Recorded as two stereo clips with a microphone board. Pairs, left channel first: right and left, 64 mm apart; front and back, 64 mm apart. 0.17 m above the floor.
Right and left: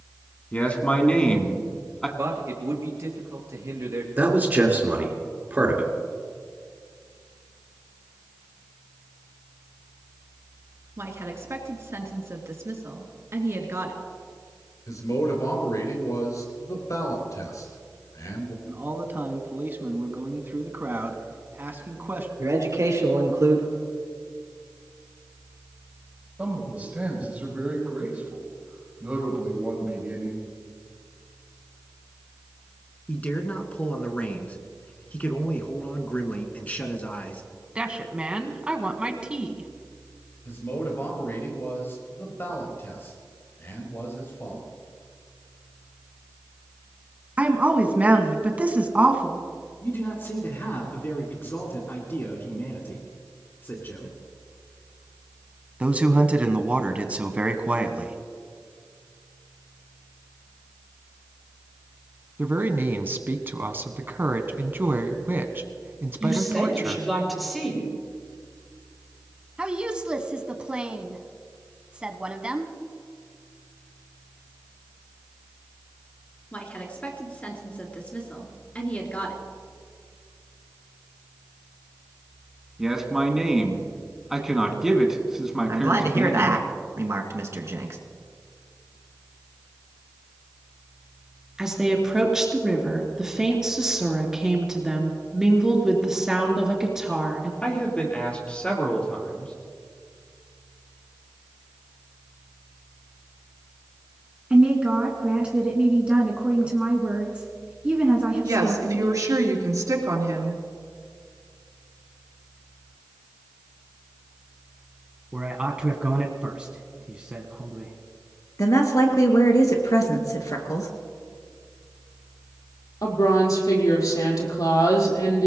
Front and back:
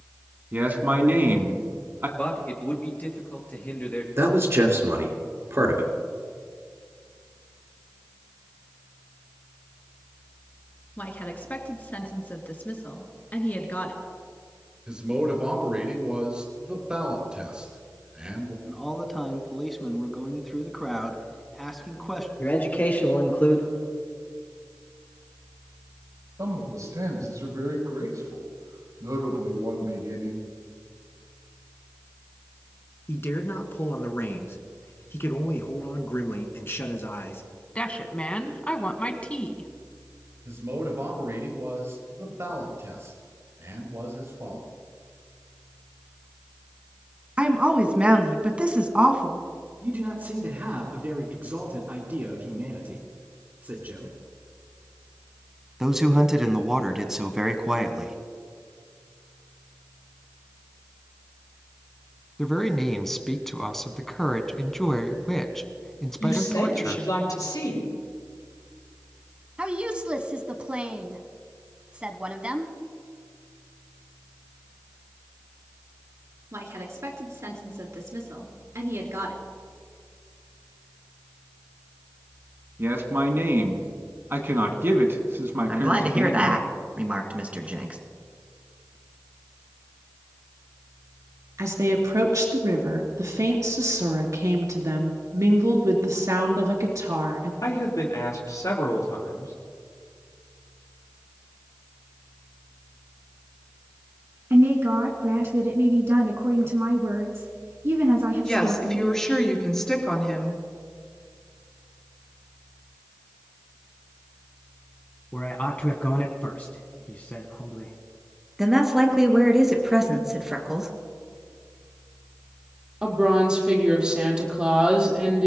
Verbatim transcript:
He asked my name. I But it would be difficult to hinder their That was Jeff's money. Part of it. Mike had expected sentence of dismissal, and he had got it. His mode of operating was the ballot test, and And all the time, policemen were going through the crowd, asking questions. Your education will include Some of the stanzas are very graceful, notably one beginning. He dared not pull on the reins. He could only hold on grimly and shut his eyes. Dash it, man. I want my tea. His mode of operating was the ballot test, and was as follows. I'm always manly, but this is awful. You do not seem to have a very exalted idea of humanity, said Joe. Those who hunted in the water did so very quietly. The very names speak to us of the courage and joy which, in spite you of torture, you should like to see. How useless is the plane, said one of them. Mike had expected sentence of dismissal, and he had got it. He asked my name. I cannot give it, since my I'm parents... I'm glad to hear that, remarked Mister Jenks. As they approached the river, the faint susurra came to them, mingled with the sound of a guitar. And I have been asked several times. And may God grant that it may be done according to my words, even as I have spoken. Yes, if you are sure you can stick on him. Where I ought to have gone at first, he said humbly. Then that's likely where it is at present, said Freckles. A bronze figure of Santa Claus and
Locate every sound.
0.5 s a man speaking: 135° right, 2 m; by 2.1 s 175° right, 2.0 m
2.2 s a man speaking: 60° left, 2.5 m
4.2 s a man speaking: 145° left, 3 m
11.0 s a woman speaking: 55° left, 2.5 m
14.9 s a man speaking: 105° right, 3.5 m
18.6 s a man speaking: 90° left, 1.7 m
22.4 s a man speaking: 60° left, 4 m
26.4 s a man speaking: 160° left, 6 m
33.1 s a man speaking: 30° right, 1.8 m
37.8 s a woman speaking: 40° left, 1.4 m
40.5 s a man speaking: 140° right, 4.5 m
47.4 s a woman speaking: 130° left, 1.5 m
49.8 s a man speaking: 130° right, 2.5 m
55.8 s a man speaking: 110° left, 1.1 m
62.4 s a man speaking: 80° left, 1.2 m
66.2 s a woman speaking: straight ahead, 5.5 m
69.6 s a woman speaking: 140° left, 1.1 m
76.5 s a woman speaking: 155° right, 3 m
82.8 s a man speaking: 170° left, 1.8 m
85.7 s a man speaking: 120° left, 2.0 m
91.6 s a woman speaking: 170° left, 2.5 m
97.6 s a man speaking: 20° right, 4 m
104.5 s a woman speaking: 155° left, 1.9 m
108.4 s a woman speaking: 80° left, 3 m
115.3 s a man speaking: 35° left, 1.3 m
118.6 s a woman speaking: 95° right, 2.5 m
123.0 s a woman speaking: 105° right, 4.5 m